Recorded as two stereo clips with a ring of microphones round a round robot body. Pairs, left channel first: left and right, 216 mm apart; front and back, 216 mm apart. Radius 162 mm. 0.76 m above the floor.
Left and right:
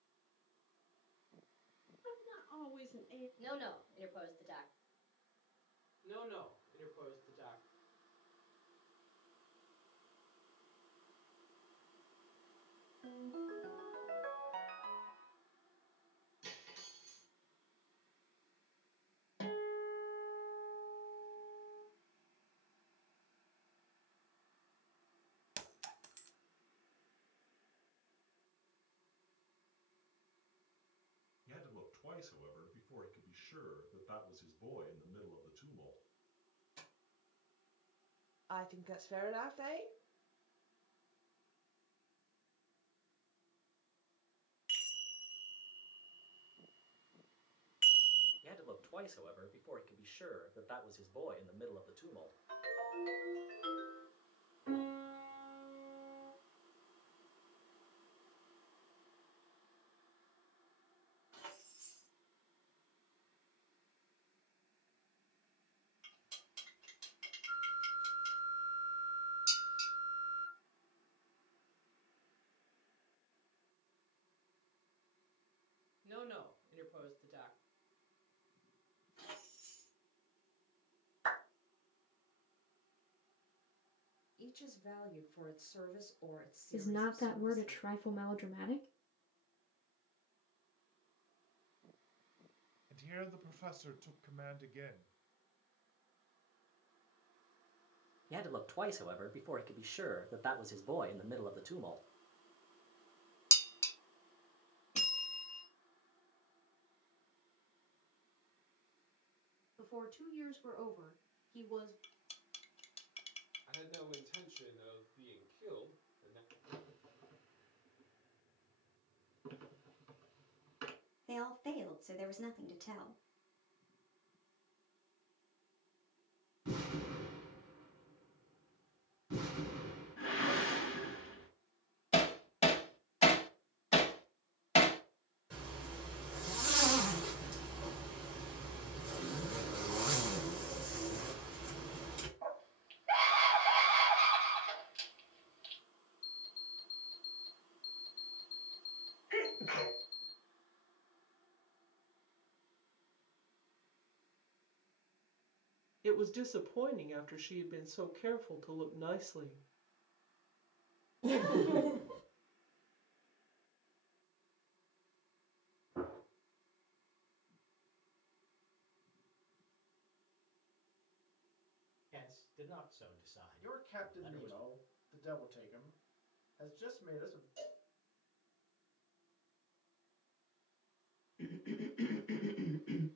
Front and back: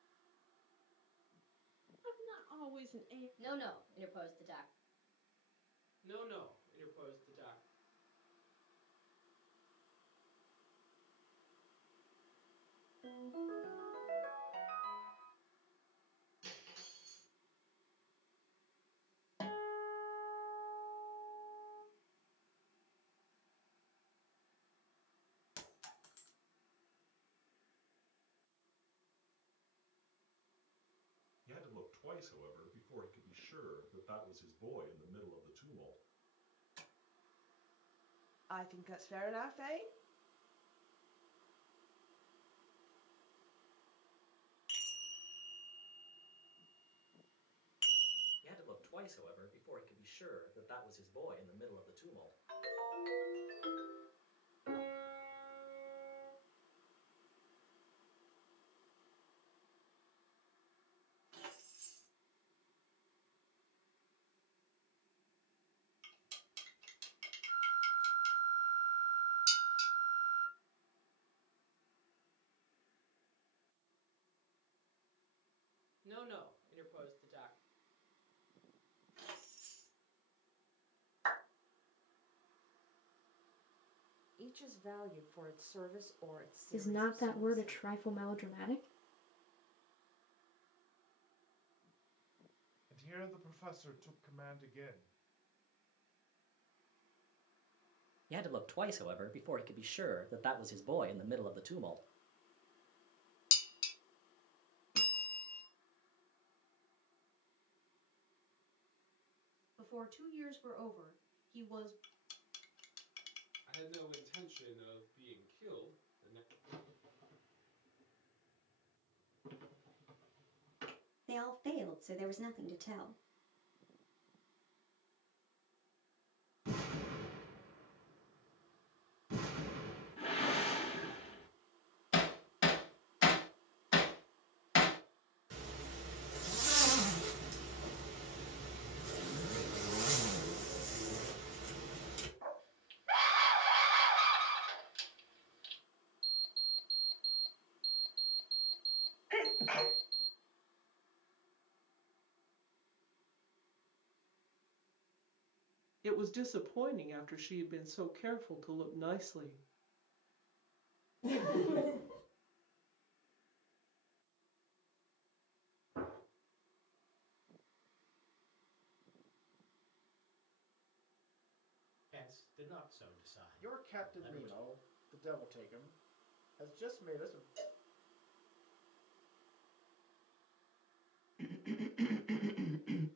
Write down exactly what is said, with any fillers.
I'm not always an a- No, no, interposed the doctor. No, no, interposed the doctor. He had to look twice, however, before he could be sure that that was his boy in the middle of the tumult. I think that's fair enough, eh? He had to look twice, however, before he could be sure that that was his boy in the middle of the tumult. No, no, interposed the doctor. Each is valued for its service or its series. Is not that word a trifle melodramatic? And here the professor took command again. He had to look twice, however, before he could be sure that that was his boy in the middle of the tumult. Before two years were over, he was... I had no intention of being killed. They all failed, so there was nothing to tell. It was disappointing after she had been so careful to look nicely. Hence did not so decide. Your Captain Nemo, was... the devil take him, has just made us a...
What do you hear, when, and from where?
2.0 s a woman speaking: 130° left, 0.9 m
3.4 s a woman speaking: straight behind, 1.7 m
6.0 s a woman speaking: 170° left, 1.7 m
13.0 s a ringtone: 130° right, 0.9 m
16.4 s cutlery clinking: 140° right, 1.5 m
19.4 s a guitar: 70° left, 1.5 m
25.6 s a clink: 30° right, 0.8 m
31.5 s a man speaking: 165° right, 3 m
36.8 s tapping: 155° right, 3 m
38.5 s a woman speaking: 95° right, 0.7 m
44.7 s a chime: 65° left, 1.5 m
48.4 s a man speaking: 5° left, 1.4 m
52.5 s a ringtone: 175° right, 2.5 m
54.7 s a piano: 155° right, 1.9 m
61.3 s keys jangling: 170° right, 1.4 m
66.0 s cutlery clinking: straight behind, 1.6 m
67.5 s a flute: 120° left, 1.1 m
69.5 s dishes clattering: 170° right, 2 m
76.0 s a woman speaking: 145° right, 1.0 m
79.2 s keys jangling: 165° left, 1.2 m
81.2 s a clap: 155° right, 2.5 m
84.4 s a woman speaking: 100° left, 1.2 m
86.7 s a woman speaking: 45° left, 0.9 m
92.9 s a man speaking: 95° right, 0.7 m
98.3 s a man speaking: 160° right, 0.6 m
103.5 s dishes clattering: 10° left, 0.6 m
105.0 s a bell: 40° left, 1.5 m
109.8 s a woman speaking: 175° left, 2 m
112.0 s cutlery clinking: 25° left, 0.6 m
113.7 s a man speaking: 155° right, 3 m
116.5 s a drawer: 125° right, 1.0 m
121.3 s a woman speaking: straight behind, 1.4 m
126.7 s an explosion: 165° right, 2 m
130.2 s a whoosh: 65° left, 0.9 m
132.1 s hammering: 30° left, 0.6 m
135.5 s a zipper: 175° right, 2 m
142.4 s a scream: 150° right, 2.5 m
146.2 s an alarm clock: 115° left, 0.7 m
149.3 s a sneeze: 85° left, 1.4 m
156.0 s a woman speaking: 145° right, 0.7 m
161.2 s laughter: 30° right, 0.6 m
165.9 s a gunshot: 175° right, 2.5 m
172.1 s a man speaking: 155° right, 3 m
173.6 s a man speaking: 150° left, 1.6 m
177.6 s a cowbell: 165° right, 1.9 m
181.4 s a cough: 90° left, 1.3 m